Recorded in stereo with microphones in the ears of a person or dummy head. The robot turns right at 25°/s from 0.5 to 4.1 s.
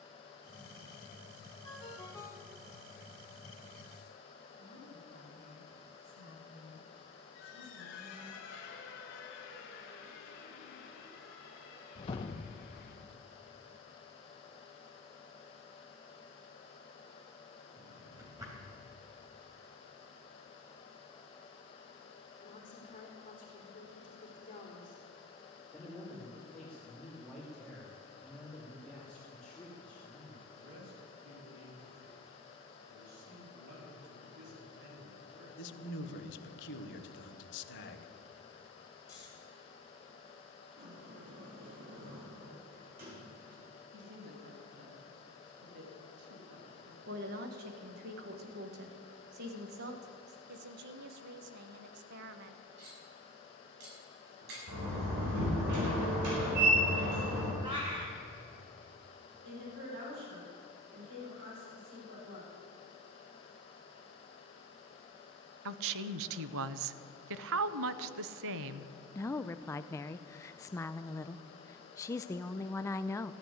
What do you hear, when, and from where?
1.6 s a ringtone: 25° left (ahead or behind), 1.6 m; by 2.8 s 5° left (ahead or behind), 1.6 m
4.6 s a woman speaking: 80° right, 6 m
7.3 s a squeak: 65° left (ahead or behind), 2 m
11.9 s a whoosh: 25° left (ahead or behind), 0.7 m
17.8 s a drawer: 15° right (ahead or behind), 2.5 m
22.4 s a woman speaking: 35° left (ahead or behind), 3.5 m
25.7 s a man speaking: 5° left (ahead or behind), 3 m
30.5 s a man speaking: 65° right (ahead or behind), 4.5 m
35.6 s a man speaking: 65° left (ahead or behind), 1.0 m
39.1 s snoring: 20° left (ahead or behind), 4 m
40.8 s a sliding door: 40° right (ahead or behind), 3 m
43.9 s a woman speaking: 70° right (ahead or behind), 3 m
47.1 s a woman speaking: 50° right (ahead or behind), 1.6 m
50.5 s a woman speaking: 60° right (ahead or behind), 1.1 m
52.8 s cutlery clinking: 85° right, 6.5 m
54.7 s a door slam: 60° right (ahead or behind), 4 m
57.6 s a cat meowing: 30° right (ahead or behind), 3.5 m
59.4 s a woman speaking: 70° right (ahead or behind), 6 m
65.7 s a woman speaking: 75° right (ahead or behind), 0.6 m
69.2 s a woman speaking: 15° left (ahead or behind), 0.5 m